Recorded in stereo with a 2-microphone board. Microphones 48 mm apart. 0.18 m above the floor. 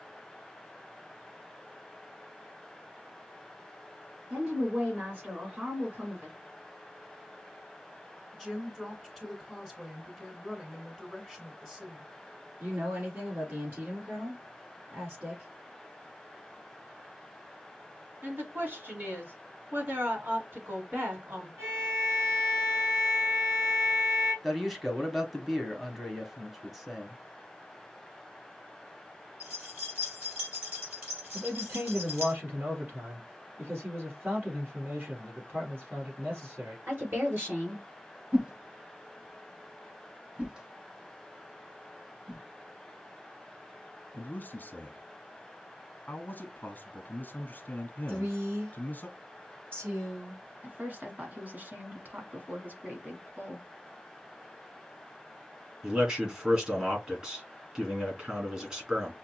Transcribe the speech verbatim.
Send him away, master, or harm will come of it. Jim dropped to the causeway and began running in the direction of the city. You know anything about the Antietam, Colonel? Asked Dick. And the question is whether I ought to go back on... Daryushka, what about the beer? Andrei Yefimовich would say. They detained him in Washington overtime because he was a fount of information the departments found it necessary. I could bear the shame. Lucy said, how was it possible to misunderstand him? Three, to mis- two... At first I thought he was ashamed to talk before his great big pole. He lectured first on optics, giving an account of his experiment.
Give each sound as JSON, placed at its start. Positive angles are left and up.
{"t": 4.3, "sound": "a woman speaking", "side_deg": -25, "distance_m": 2.0}
{"t": 8.3, "sound": "a woman speaking", "side_deg": -5, "distance_m": 1.9}
{"t": 12.6, "sound": "a woman speaking", "side_deg": -50, "distance_m": 4.5}
{"t": 18.2, "sound": "a woman speaking", "side_deg": -40, "distance_m": 1.9}
{"t": 21.6, "sound": "a violin", "side_deg": -65, "distance_m": 2.0}
{"t": 24.4, "sound": "a man speaking", "side_deg": 0, "distance_m": 1.1}
{"t": 29.4, "sound": "keys jangling", "side_deg": -35, "distance_m": 3.0}
{"t": 31.3, "sound": "a man speaking", "side_deg": -50, "distance_m": 4.0}
{"t": 36.9, "sound": "a woman speaking", "side_deg": -45, "distance_m": 3.0}
{"t": 38.3, "sound": "a whoosh", "side_deg": -20, "distance_m": 1.1}
{"t": 44.1, "sound": "a man speaking", "side_deg": 40, "distance_m": 1.2}
{"t": 48.1, "sound": "a woman speaking", "side_deg": -45, "distance_m": 3.5}
{"t": 50.6, "sound": "a woman speaking", "side_deg": -40, "distance_m": 1.3}
{"t": 55.8, "sound": "a man speaking", "side_deg": -20, "distance_m": 2.5}